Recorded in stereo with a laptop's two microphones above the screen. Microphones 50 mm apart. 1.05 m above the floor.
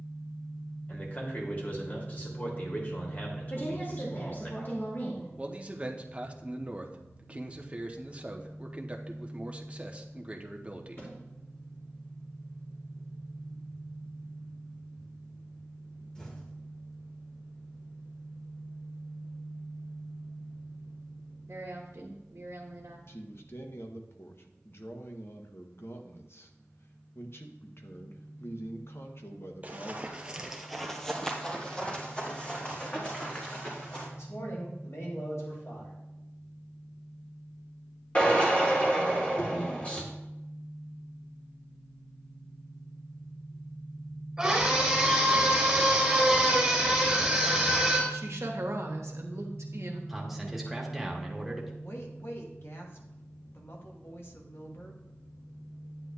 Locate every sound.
0.9 s a man speaking: 35° left (ahead or behind), 2.5 m
3.5 s a woman speaking: 45° left (ahead or behind), 2 m
5.4 s a man speaking: 25° right (ahead or behind), 1.0 m
11.0 s a thud: 45° left (ahead or behind), 2.5 m
16.1 s an explosion: 15° left (ahead or behind), 1.6 m
21.5 s a woman speaking: 80° right, 1.1 m
23.1 s a man speaking: 55° left (ahead or behind), 0.7 m
29.6 s running footsteps: 30° right (ahead or behind), 1.4 m; by 34.1 s 30° left (ahead or behind), 4.5 m
34.2 s a man speaking: 70° left (ahead or behind), 2.5 m
38.1 s a drill: 25° left (ahead or behind), 1.1 m
44.4 s a scream: 10° right (ahead or behind), 1.4 m
48.1 s a woman speaking: 75° right (ahead or behind), 1.2 m
50.1 s a man speaking: 5° right (ahead or behind), 1.1 m
51.8 s a woman speaking: 55° left (ahead or behind), 1.1 m